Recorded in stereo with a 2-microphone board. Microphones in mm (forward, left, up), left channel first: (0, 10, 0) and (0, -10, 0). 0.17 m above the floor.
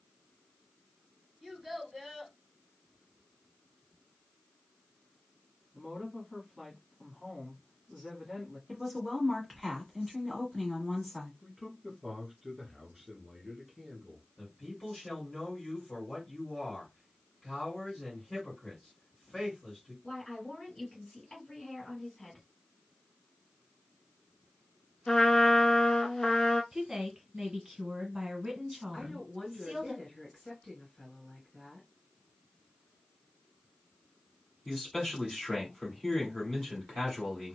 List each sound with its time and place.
1.4 s a child speaking: centre (ahead or behind), 0.8 m
5.7 s a woman speaking: 10° left (ahead or behind), 1.6 m
8.7 s a woman speaking: 20° left (ahead or behind), 1.3 m
11.4 s a man speaking: 5° right (ahead or behind), 1.5 m
14.4 s a man speaking: 35° left (ahead or behind), 2.0 m
20.0 s a woman speaking: 50° left (ahead or behind), 1.8 m
25.1 s a trumpet: 50° left (ahead or behind), 0.5 m
26.7 s a woman speaking: 35° right (ahead or behind), 1.2 m
28.9 s a woman speaking: 45° left (ahead or behind), 2 m
34.6 s a man speaking: 35° left (ahead or behind), 1.7 m